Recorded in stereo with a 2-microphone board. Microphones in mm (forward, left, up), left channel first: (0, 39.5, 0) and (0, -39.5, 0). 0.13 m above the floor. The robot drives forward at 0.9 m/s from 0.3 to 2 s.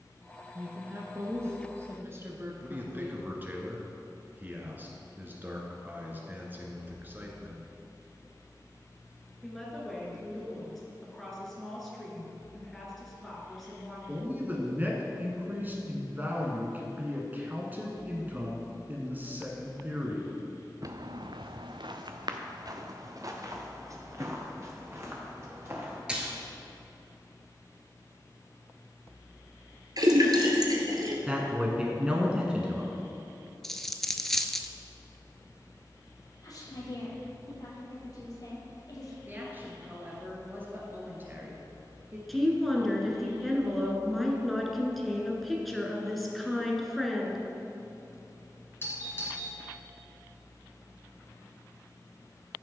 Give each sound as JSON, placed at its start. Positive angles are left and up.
{"t": 0.6, "sound": "a woman speaking", "side_deg": -30, "distance_m": 1.6}
{"t": 2.6, "sound": "a man speaking", "side_deg": -25, "distance_m": 1.5}
{"t": 9.4, "sound": "a woman speaking", "side_deg": 5, "distance_m": 2.5}
{"t": 14.1, "sound": "a man speaking", "side_deg": -25, "distance_m": 1.4}
{"t": 20.8, "sound": "footsteps", "side_deg": -45, "distance_m": 0.6}
{"t": 26.1, "sound": "a splash", "side_deg": -10, "distance_m": 1.8}
{"t": 30.0, "sound": "a splash", "side_deg": -60, "distance_m": 1.2}
{"t": 31.3, "sound": "a man speaking", "side_deg": -15, "distance_m": 1.0}
{"t": 33.6, "sound": "a dropped coin", "side_deg": 5, "distance_m": 0.5}
{"t": 36.4, "sound": "a woman speaking", "side_deg": 55, "distance_m": 3.0}
{"t": 39.3, "sound": "a woman speaking", "side_deg": -25, "distance_m": 1.7}
{"t": 42.3, "sound": "a woman speaking", "side_deg": 0, "distance_m": 1.4}
{"t": 48.8, "sound": "a doorbell", "side_deg": 30, "distance_m": 2.5}